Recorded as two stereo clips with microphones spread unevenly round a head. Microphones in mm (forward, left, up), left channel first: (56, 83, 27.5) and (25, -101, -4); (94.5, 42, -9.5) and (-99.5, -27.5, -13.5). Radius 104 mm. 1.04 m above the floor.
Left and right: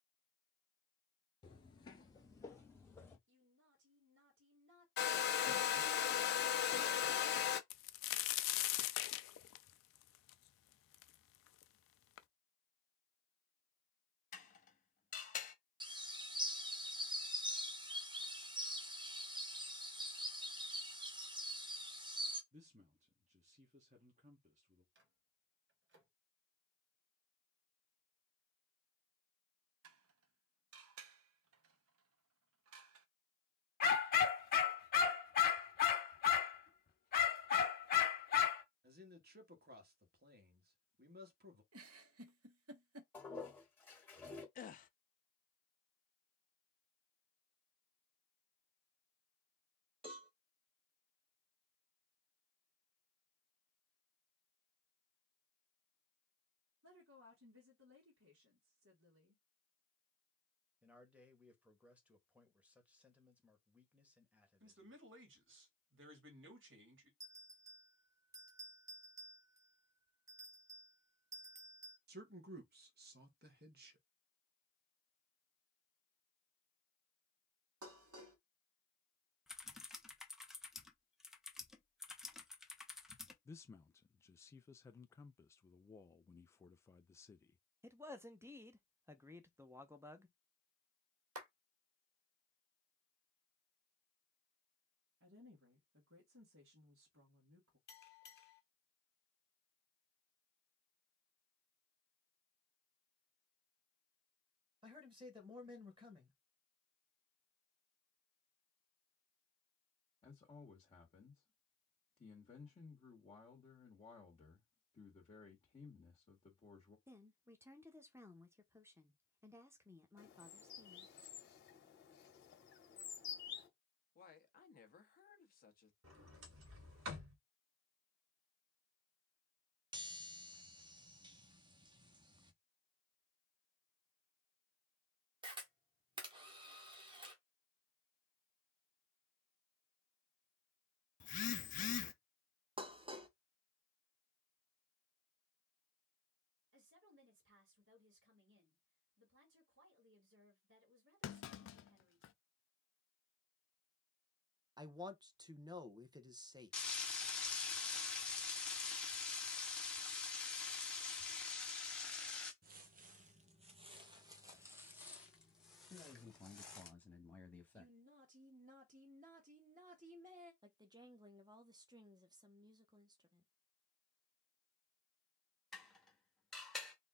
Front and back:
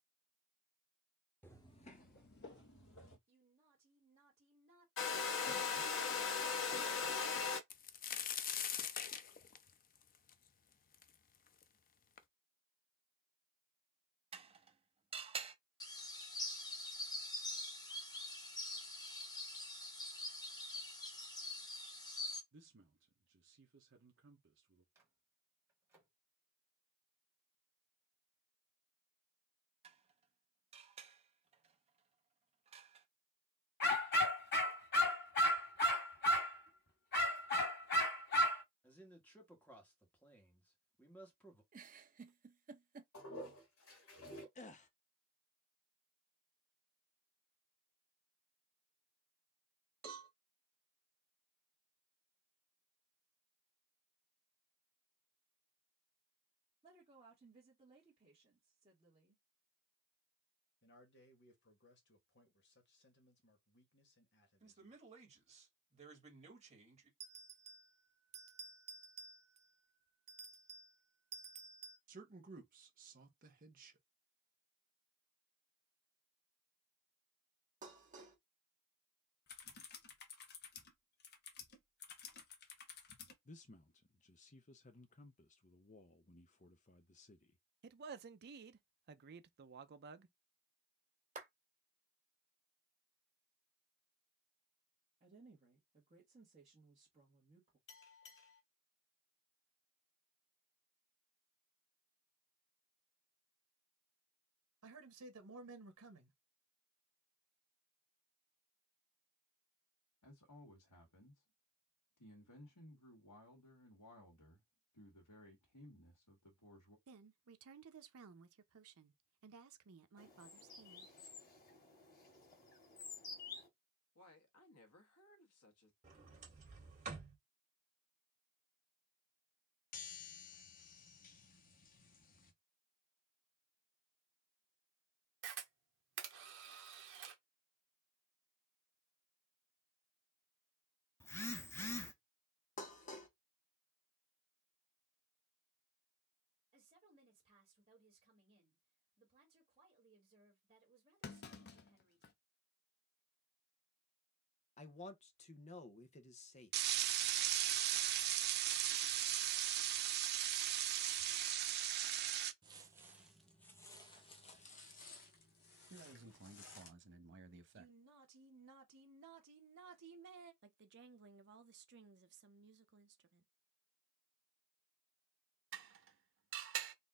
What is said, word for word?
Naughty, naughty. This mountain Josephus had encompassed with a As in the trip across the plains, we must provide. Let her go out and visit the lady patients, said Lily. In our day, we have progressed to a point where such sentiments mark weakness and atavism. Since the Middle Ages, there has been no change. Certain groups sought the headship. This mountain Josephus had encompassed with a wall when he fortified the city. It was indeed, agreed the Wogglebug. At any rate, a great sensation was sprung on Newport. I heard him say that more men were coming. As always happens, the invention grew wilder and wilder through the very tameness of the bourgeois. Then return to this realm with your potion, and ask me at my father's kingdom. Why, I never heard of such a... As several minutes passed without his coming in, the planter quietly observed that it was rather strange that Henry... I want to know if it is safe. Now time to pause and admire the effect. You naughty, naughty, naughty, naughty man! Like the jangling of all the strings of some musical instrument.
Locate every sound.
1.4 s footsteps: 95° left, 1.1 m; by 3.2 s 5° left, 2.5 m
3.3 s a woman speaking: 100° right, 2 m
5.0 s a hair dryer: 50° left, 0.9 m
7.7 s a crack: 70° left, 0.5 m
14.3 s dishes clattering: 135° left, 0.8 m
15.8 s a bird: 50° right, 1.0 m
22.5 s a man speaking: 140° right, 1.1 m
24.9 s a microwave: 85° right, 1.8 m
29.8 s dishes clattering: 95° right, 0.6 m
33.8 s a dog barking: 55° left, 1.6 m
38.8 s a man speaking: 65° right, 1.2 m
41.7 s a giggle: 110° right, 0.7 m
43.1 s a toilet flushing: 5° left, 2.0 m
44.5 s a gasp: 50° left, 0.6 m
50.0 s a cowbell: 160° right, 1.8 m
56.8 s a woman speaking: 95° right, 1.7 m
60.8 s a man speaking: 20° right, 1.5 m
64.6 s a man speaking: 100° right, 2.5 m
67.2 s a bell: 175° right, 0.7 m
72.1 s a man speaking: 115° right, 1.4 m
77.8 s dishes clattering: 105° right, 1.3 m
79.5 s typing on a keyboard: 20° right, 0.8 m
83.5 s a man speaking: straight ahead, 0.6 m
87.8 s a man speaking: 165° right, 0.6 m
91.3 s a clap: 105° right, 2 m
95.2 s a woman speaking: 100° right, 1.5 m
97.9 s a bell: 50° left, 1.7 m
104.8 s a man speaking: 160° right, 1.4 m
110.2 s a man speaking: 15° left, 1.8 m
117.1 s a woman speaking: 175° right, 0.8 m
120.2 s a bird: 65° left, 1.7 m
124.2 s a woman speaking: 35° left, 1.4 m
126.0 s a sliding door: 105° right, 2 m
129.9 s a chime: 30° right, 0.8 m
135.4 s a camera shutter: 155° right, 1.2 m
141.2 s a phone buzzing: 90° left, 0.7 m
142.8 s dishes clattering: 35° right, 0.9 m
146.7 s a woman speaking: 100° right, 2 m
151.2 s a clunk: 60° left, 0.5 m
154.8 s a man speaking: 40° right, 0.7 m
156.7 s frying: 160° left, 0.5 m
162.6 s footsteps: 105° right, 1.2 m; by 166.9 s straight ahead, 2.5 m
165.9 s a man speaking: 165° left, 0.9 m
167.7 s a woman speaking: 150° right, 1.1 m
170.6 s a woman speaking: 155° right, 0.8 m
175.7 s dishes clattering: 170° left, 0.7 m